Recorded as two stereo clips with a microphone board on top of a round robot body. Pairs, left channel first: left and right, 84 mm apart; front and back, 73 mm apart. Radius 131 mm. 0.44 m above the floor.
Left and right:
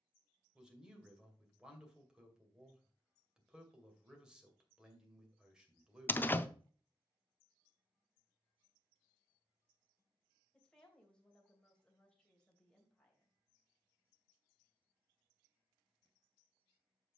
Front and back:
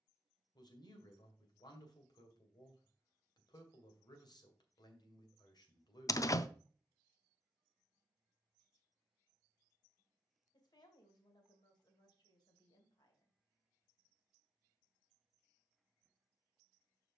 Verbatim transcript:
was a new river with wonderful purple water, the purple of river silt blending with ocean blue. His family was one of the most illustrious of the empire.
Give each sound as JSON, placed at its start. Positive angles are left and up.
{"t": 0.6, "sound": "a man speaking", "azimuth_deg": -10, "distance_m": 2.0}
{"t": 6.1, "sound": "a door slam", "azimuth_deg": 25, "distance_m": 0.6}
{"t": 10.5, "sound": "a woman speaking", "azimuth_deg": 10, "distance_m": 2.5}